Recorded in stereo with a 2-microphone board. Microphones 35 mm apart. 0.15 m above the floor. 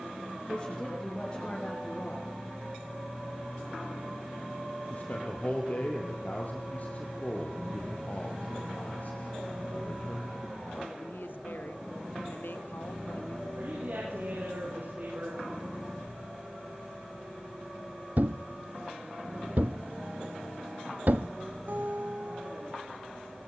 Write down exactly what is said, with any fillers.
But she didn't do much harm after all. He spent the whole day and a thousand pieces of gold in giving alms at last, and returned to the car. And he is buried in the big hall of fame. Usually at theater or newspaper.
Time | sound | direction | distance
0.5 | a woman speaking | 20° left (ahead or behind) | 7 m
4.9 | a man speaking | 40° left (ahead or behind) | 4 m
11.0 | a woman speaking | 70° left (ahead or behind) | 3 m
13.6 | a woman speaking | 65° right (ahead or behind) | 8 m
18.2 | a thud | 50° right (ahead or behind) | 0.8 m
21.7 | a guitar | 55° right (ahead or behind) | 4 m